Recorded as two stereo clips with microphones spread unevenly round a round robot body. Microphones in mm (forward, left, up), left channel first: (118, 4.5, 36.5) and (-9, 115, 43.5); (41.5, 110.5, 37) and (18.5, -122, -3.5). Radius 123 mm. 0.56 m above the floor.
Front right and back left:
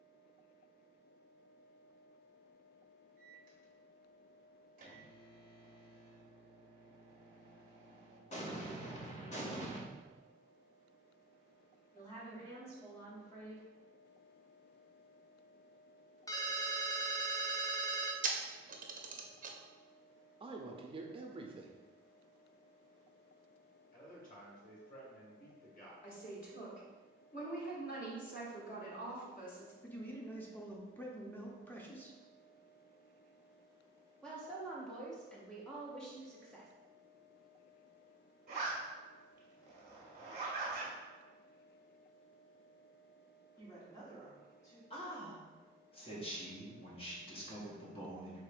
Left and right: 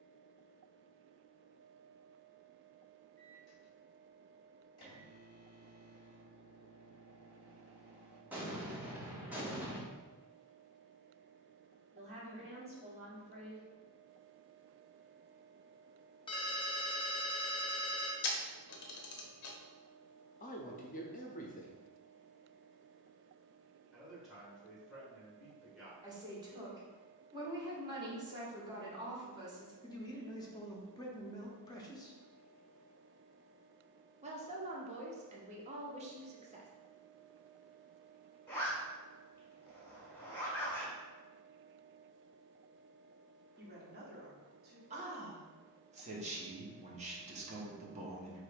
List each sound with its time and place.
3.2 s a microwave: 160° left, 1.2 m
8.3 s an explosion: 25° right, 0.8 m
11.9 s a woman speaking: 100° right, 1.4 m
16.3 s a ringtone: 15° left, 0.7 m
18.2 s a camera shutter: 125° left, 0.7 m
20.4 s a man speaking: 120° left, 0.7 m
23.9 s a man speaking: 15° right, 1.9 m
26.0 s a woman speaking: 35° right, 1.5 m
29.8 s a man speaking: 10° left, 0.8 m
34.2 s a woman speaking: 125° right, 0.8 m
38.5 s a zipper: 170° left, 1.5 m
43.6 s a woman speaking: 105° right, 1.1 m
44.9 s a man speaking: 70° right, 1.1 m